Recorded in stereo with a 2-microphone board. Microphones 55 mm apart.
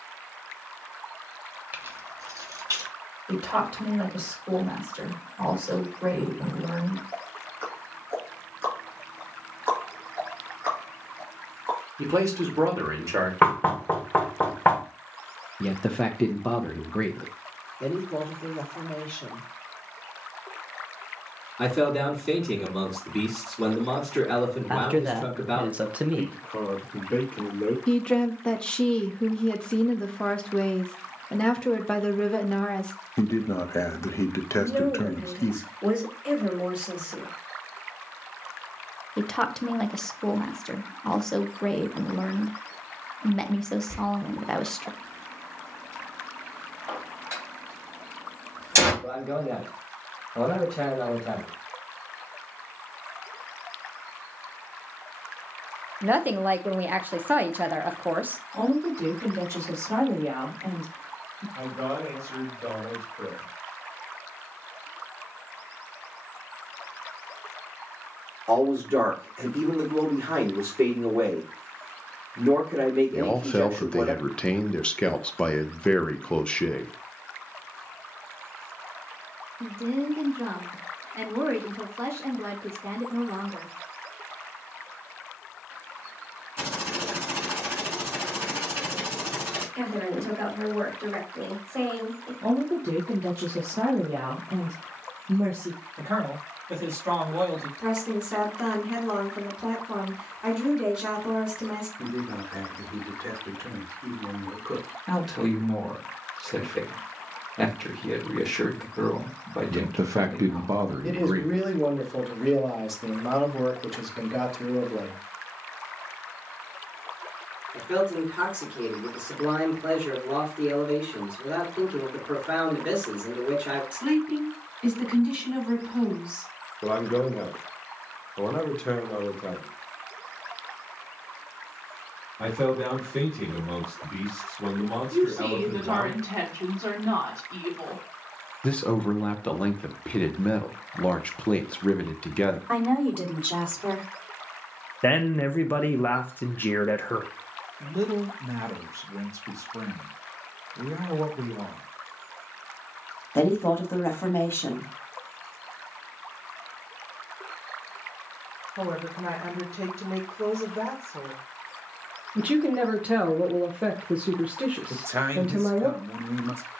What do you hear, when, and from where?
1.7 s keys jangling: 35° right (ahead or behind), 0.6 m; by 2.9 s 85° right, 1.6 m
3.3 s a woman speaking: 35° right (ahead or behind), 3.5 m
7.1 s ticking: 40° right (ahead or behind), 1.8 m
12.0 s a man speaking: 80° right, 1.6 m
13.4 s knocking: 30° left (ahead or behind), 1.0 m
15.6 s a man speaking: 15° left (ahead or behind), 0.6 m
17.8 s a woman speaking: 20° left (ahead or behind), 1.8 m
21.6 s a man speaking: centre (ahead or behind), 2 m
24.7 s a man speaking: 25° right (ahead or behind), 0.8 m
26.2 s a man speaking: 25° left (ahead or behind), 1.8 m
27.9 s a woman speaking: 20° left (ahead or behind), 0.7 m
33.2 s a man speaking: 60° left (ahead or behind), 0.6 m
34.6 s a woman speaking: 20° right (ahead or behind), 1.9 m
39.2 s a woman speaking: 10° left (ahead or behind), 0.5 m
43.9 s a door slam: 55° right (ahead or behind), 3.5 m
49.0 s a man speaking: 5° left (ahead or behind), 1.3 m
56.0 s a woman speaking: 35° right (ahead or behind), 0.6 m
58.5 s a woman speaking: 60° right (ahead or behind), 2 m
61.5 s a man speaking: 55° right (ahead or behind), 3 m
68.5 s a man speaking: 45° right (ahead or behind), 3 m
73.1 s a man speaking: 20° left (ahead or behind), 0.5 m
79.6 s a woman speaking: 50° right (ahead or behind), 1.7 m
86.6 s typing on a keyboard: 45° right (ahead or behind), 4 m
89.8 s a woman speaking: 55° right (ahead or behind), 3.5 m
92.4 s a woman speaking: 55° right (ahead or behind), 1.2 m
96.0 s a man speaking: 50° right (ahead or behind), 2 m
97.8 s a woman speaking: 15° right (ahead or behind), 2.5 m
102.0 s a man speaking: 70° right (ahead or behind), 2.5 m
105.1 s a man speaking: 5° right (ahead or behind), 1.5 m
109.7 s a man speaking: 75° right (ahead or behind), 0.6 m
111.0 s a man speaking: centre (ahead or behind), 1.3 m
117.7 s a man speaking: 25° right (ahead or behind), 4 m
123.9 s a woman speaking: 25° right (ahead or behind), 3 m
126.8 s a man speaking: 15° left (ahead or behind), 1.0 m
132.4 s a man speaking: 50° right (ahead or behind), 2.5 m
135.1 s a woman speaking: 80° right, 2 m
138.6 s a man speaking: 20° left (ahead or behind), 0.6 m
142.7 s a woman speaking: 30° right (ahead or behind), 2 m
145.0 s a man speaking: 40° left (ahead or behind), 0.5 m
147.8 s a man speaking: 70° right (ahead or behind), 0.9 m
153.3 s a woman speaking: 50° left (ahead or behind), 1.0 m
158.8 s a woman speaking: 75° right (ahead or behind), 1.4 m
162.3 s a woman speaking: 25° right (ahead or behind), 0.7 m
164.9 s a man speaking: 45° right (ahead or behind), 0.9 m